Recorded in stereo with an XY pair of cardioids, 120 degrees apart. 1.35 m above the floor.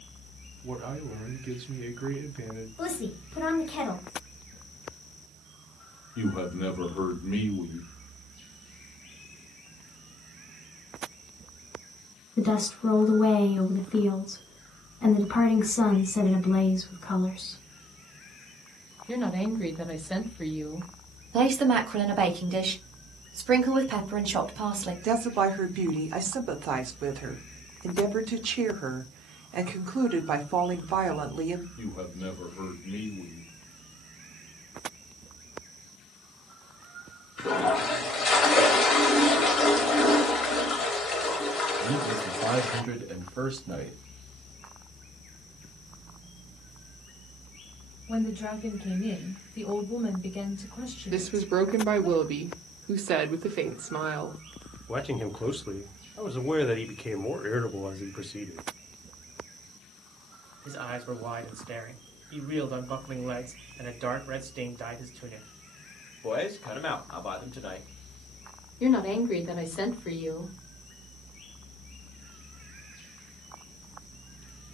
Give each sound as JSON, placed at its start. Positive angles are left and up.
{"t": 0.6, "sound": "a man speaking", "azimuth_deg": -65, "distance_m": 0.9}
{"t": 2.8, "sound": "a woman speaking", "azimuth_deg": 50, "distance_m": 1.2}
{"t": 6.2, "sound": "a man speaking", "azimuth_deg": 70, "distance_m": 0.9}
{"t": 12.4, "sound": "a woman speaking", "azimuth_deg": 45, "distance_m": 1.2}
{"t": 19.1, "sound": "a woman speaking", "azimuth_deg": 5, "distance_m": 0.6}
{"t": 21.3, "sound": "a woman speaking", "azimuth_deg": -50, "distance_m": 0.8}
{"t": 25.0, "sound": "a woman speaking", "azimuth_deg": -65, "distance_m": 0.6}
{"t": 31.8, "sound": "a man speaking", "azimuth_deg": 65, "distance_m": 1.0}
{"t": 37.4, "sound": "a toilet flushing", "azimuth_deg": 45, "distance_m": 1.0}
{"t": 41.8, "sound": "a man speaking", "azimuth_deg": -50, "distance_m": 0.7}
{"t": 48.1, "sound": "a woman speaking", "azimuth_deg": 55, "distance_m": 1.2}
{"t": 51.1, "sound": "a woman speaking", "azimuth_deg": -70, "distance_m": 0.5}
{"t": 54.9, "sound": "a man speaking", "azimuth_deg": 20, "distance_m": 0.5}
{"t": 60.6, "sound": "a man speaking", "azimuth_deg": -65, "distance_m": 0.7}
{"t": 66.2, "sound": "a man speaking", "azimuth_deg": 50, "distance_m": 0.9}
{"t": 68.8, "sound": "a woman speaking", "azimuth_deg": 55, "distance_m": 0.9}